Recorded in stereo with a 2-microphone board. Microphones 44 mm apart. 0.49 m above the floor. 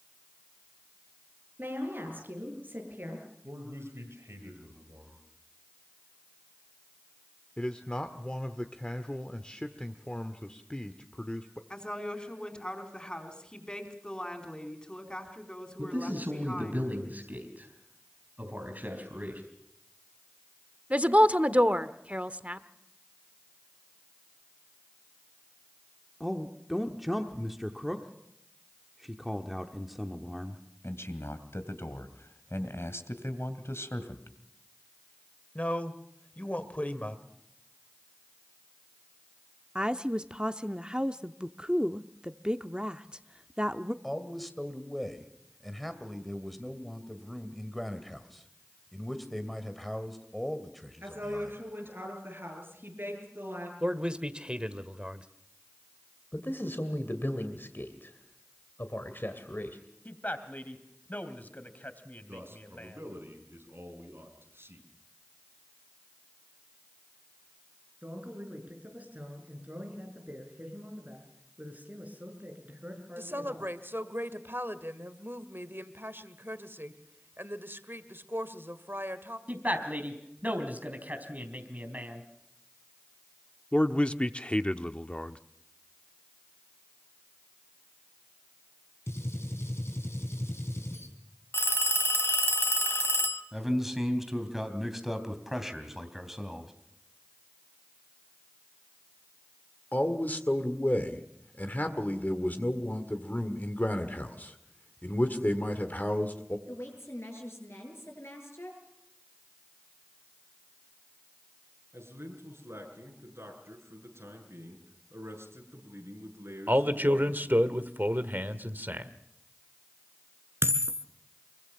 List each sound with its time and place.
1.6 s a woman speaking: 45° right (ahead or behind), 9 m
3.4 s a man speaking: 85° right, 9 m
7.6 s a man speaking: 25° left (ahead or behind), 1.1 m
11.7 s a woman speaking: 20° left (ahead or behind), 4 m
15.8 s a man speaking: 40° right (ahead or behind), 4.5 m
20.9 s a woman speaking: 35° right (ahead or behind), 1.1 m
26.2 s a man speaking: 5° right (ahead or behind), 1.2 m
30.8 s a man speaking: 75° left (ahead or behind), 2.5 m
35.5 s a man speaking: 35° left (ahead or behind), 1.9 m
39.8 s a woman speaking: 20° right (ahead or behind), 0.7 m
44.0 s a man speaking: centre (ahead or behind), 2 m
51.0 s a woman speaking: 55° right (ahead or behind), 9 m
53.8 s a man speaking: 20° right (ahead or behind), 1.4 m
56.3 s a man speaking: 55° left (ahead or behind), 2 m
60.0 s a man speaking: 40° left (ahead or behind), 2.5 m
62.3 s a man speaking: 60° right (ahead or behind), 6 m
68.0 s a man speaking: 35° right (ahead or behind), 7.5 m
73.2 s a woman speaking: 55° right (ahead or behind), 1.7 m
79.5 s a man speaking: 40° right (ahead or behind), 3.5 m
83.7 s a man speaking: 25° left (ahead or behind), 0.7 m
89.1 s a gunshot: 75° left (ahead or behind), 4 m
91.5 s a phone ringing: 65° left (ahead or behind), 2 m
93.5 s a man speaking: 5° right (ahead or behind), 3 m
99.9 s a man speaking: 40° left (ahead or behind), 1.8 m
106.7 s a woman speaking: 70° left (ahead or behind), 7.5 m
111.9 s a man speaking: 75° right (ahead or behind), 8 m
116.7 s a man speaking: 50° right (ahead or behind), 1.5 m
120.6 s a dropped coin: 80° right, 1.6 m